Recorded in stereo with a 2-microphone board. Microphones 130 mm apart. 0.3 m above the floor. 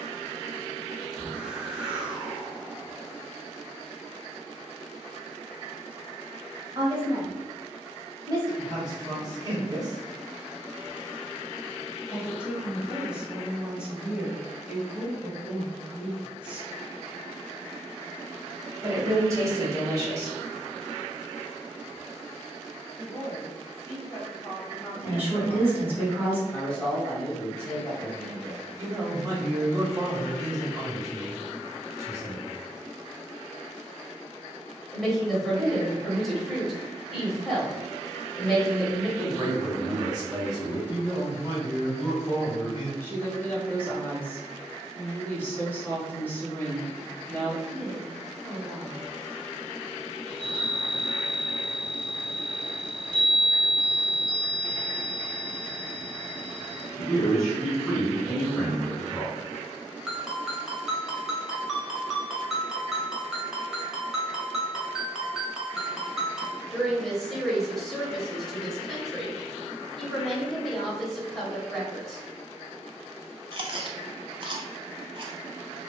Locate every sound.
1.2 s a whoosh: 10° right (ahead or behind), 0.7 m
6.8 s a woman speaking: 35° right (ahead or behind), 1.1 m
8.6 s a man speaking: 35° right (ahead or behind), 1.9 m
12.1 s a woman speaking: 10° right (ahead or behind), 1.0 m
18.8 s a woman speaking: 25° right (ahead or behind), 1.1 m
23.0 s a woman speaking: 25° left (ahead or behind), 1.4 m
25.0 s a woman speaking: 15° right (ahead or behind), 1.8 m
26.5 s a man speaking: 10° left (ahead or behind), 1.8 m
28.8 s a man speaking: 30° right (ahead or behind), 2.0 m
34.9 s a woman speaking: centre (ahead or behind), 1.1 m
39.2 s a man speaking: 40° right (ahead or behind), 1.6 m
40.9 s a man speaking: 40° left (ahead or behind), 1.6 m
43.0 s a woman speaking: 15° left (ahead or behind), 1.0 m
47.6 s a woman speaking: centre (ahead or behind), 1.1 m
50.3 s a chime: 40° right (ahead or behind), 1.9 m
57.0 s a man speaking: centre (ahead or behind), 1.1 m
60.1 s a ringtone: 5° right (ahead or behind), 0.9 m
66.7 s a woman speaking: 5° left (ahead or behind), 1.1 m
73.5 s chewing: 45° right (ahead or behind), 0.5 m